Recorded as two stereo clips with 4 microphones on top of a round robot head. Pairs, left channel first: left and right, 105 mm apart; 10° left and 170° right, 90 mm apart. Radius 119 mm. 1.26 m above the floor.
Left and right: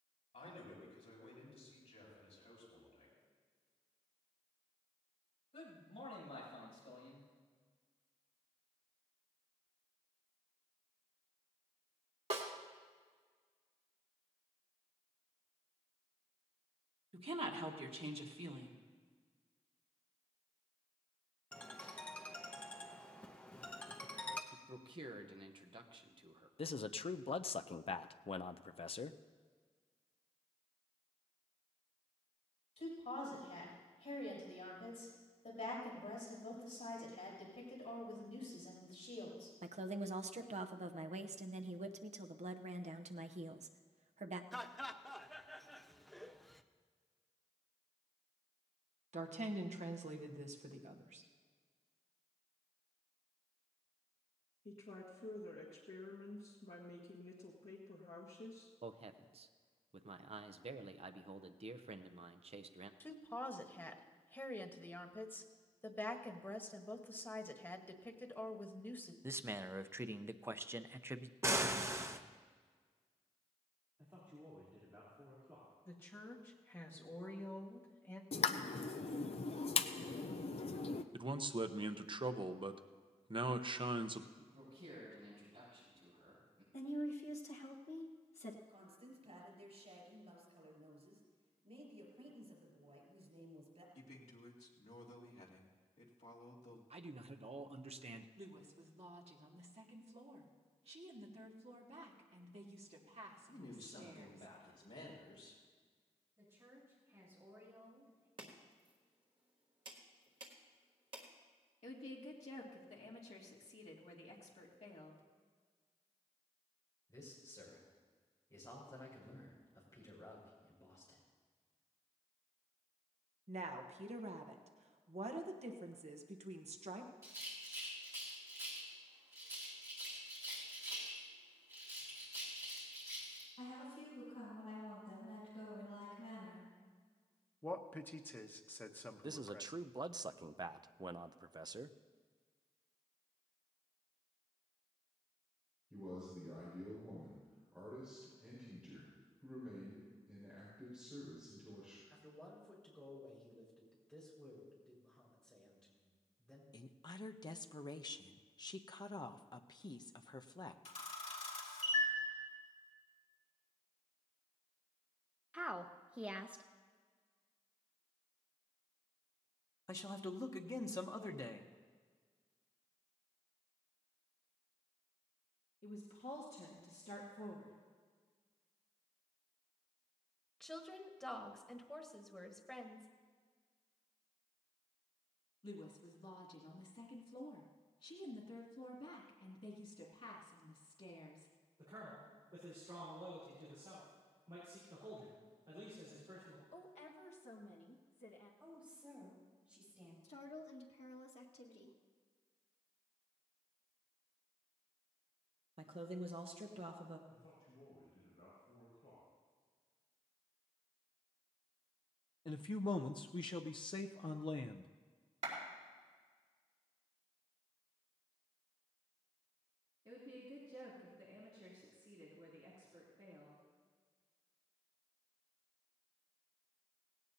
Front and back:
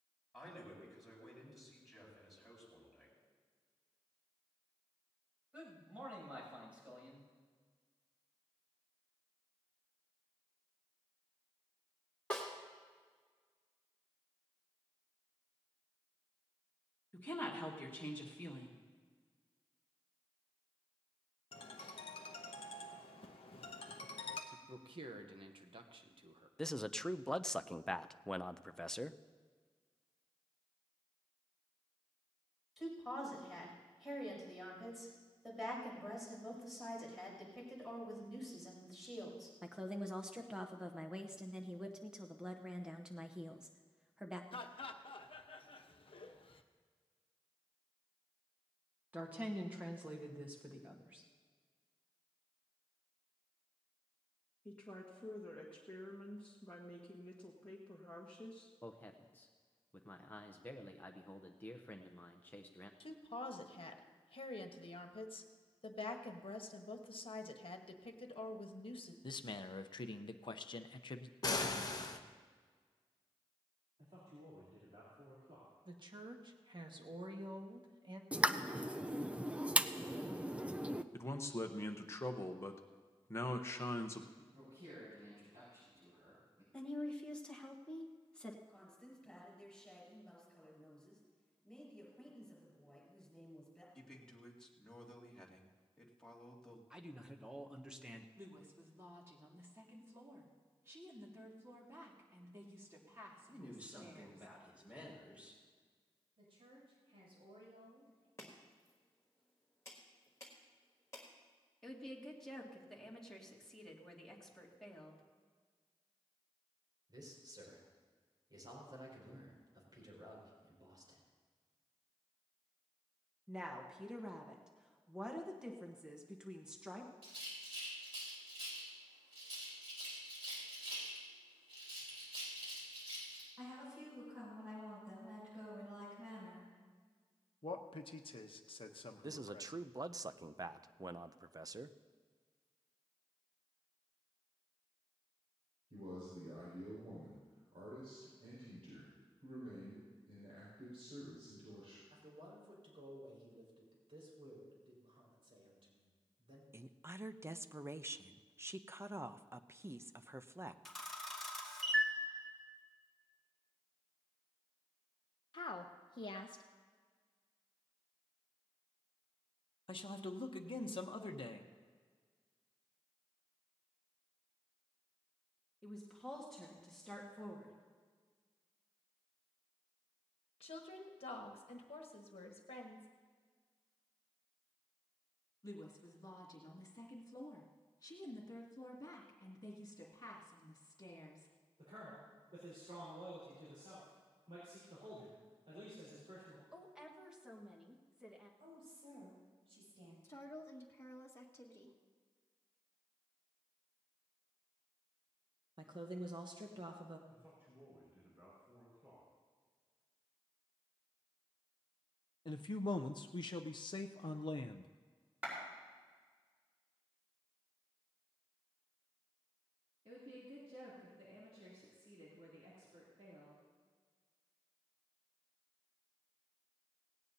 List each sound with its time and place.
0.3 s a man speaking: 100° left, 7.5 m
5.5 s a man speaking: 115° left, 7.5 m
12.3 s a snare drum: 70° right, 1.9 m
17.1 s a woman speaking: 60° right, 1.6 m
21.5 s a ringtone: 15° left, 0.6 m
24.5 s a man speaking: 135° right, 0.9 m
26.6 s a man speaking: 95° left, 0.6 m
32.8 s a woman speaking: 100° left, 7 m
39.6 s a woman speaking: 85° right, 0.8 m
44.5 s laughter: straight ahead, 1.1 m
49.1 s a woman speaking: 95° right, 1.3 m
54.6 s a woman speaking: 85° left, 1.7 m
58.8 s a man speaking: 60° right, 0.6 m
63.0 s a woman speaking: 20° left, 1.3 m
69.2 s a man speaking: 20° right, 0.7 m
71.4 s an explosion: 30° right, 0.8 m
74.0 s a man speaking: 155° right, 3.5 m
75.8 s a woman speaking: 160° left, 1.7 m
78.3 s a pop: 115° left, 0.6 m
81.1 s a man speaking: 50° right, 0.8 m
84.4 s a man speaking: 125° right, 6 m
86.7 s a woman speaking: 90° left, 1.5 m
88.7 s a woman speaking: 75° right, 5 m
94.0 s a man speaking: 95° left, 2.5 m
96.9 s a man speaking: 90° right, 0.7 m
98.4 s a woman speaking: 105° right, 2 m
103.5 s a woman speaking: 115° left, 5.5 m
106.4 s a woman speaking: 155° right, 6.5 m
108.4 s chopping: 55° right, 1.3 m
111.8 s a woman speaking: 95° left, 2.5 m
117.1 s a man speaking: 150° left, 4.5 m
123.5 s a woman speaking: 85° right, 1.1 m
127.2 s a rattle: 155° right, 4 m
133.6 s a woman speaking: 120° left, 7.5 m
137.6 s a man speaking: 20° left, 1.0 m
139.2 s a man speaking: 130° right, 0.5 m
145.9 s a man speaking: 170° right, 5 m
152.1 s a man speaking: 175° left, 4.5 m
156.7 s a woman speaking: 135° left, 0.7 m
160.8 s a camera shutter: 100° left, 3 m
165.5 s a woman speaking: 15° right, 0.7 m
169.9 s a man speaking: 35° left, 1.0 m
175.8 s a woman speaking: 95° left, 1.7 m
180.6 s a woman speaking: 5° left, 1.2 m
185.6 s a woman speaking: 60° left, 2.5 m
191.8 s a man speaking: 145° right, 4 m
196.7 s a woman speaking: 110° left, 1.6 m
198.6 s a woman speaking: 165° right, 7 m
200.2 s a woman speaking: 75° left, 1.9 m
205.8 s a woman speaking: 125° right, 1.0 m
207.3 s a man speaking: 125° left, 5.5 m
212.4 s a man speaking: 45° left, 0.6 m
215.4 s a clap: 95° right, 4 m
220.1 s a woman speaking: 140° right, 3 m